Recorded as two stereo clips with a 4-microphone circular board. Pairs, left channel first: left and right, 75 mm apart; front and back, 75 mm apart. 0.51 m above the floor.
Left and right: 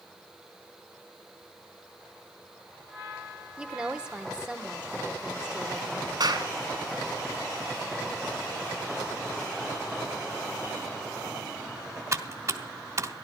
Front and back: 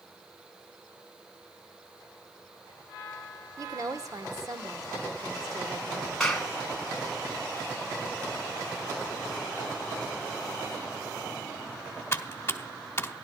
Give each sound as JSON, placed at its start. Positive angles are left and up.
{"t": 3.6, "sound": "a woman speaking", "azimuth_deg": -165, "distance_m": 1.2}
{"t": 6.2, "sound": "a clap", "azimuth_deg": -85, "distance_m": 3.0}
{"t": 12.1, "sound": "typing on a keyboard", "azimuth_deg": -55, "distance_m": 1.7}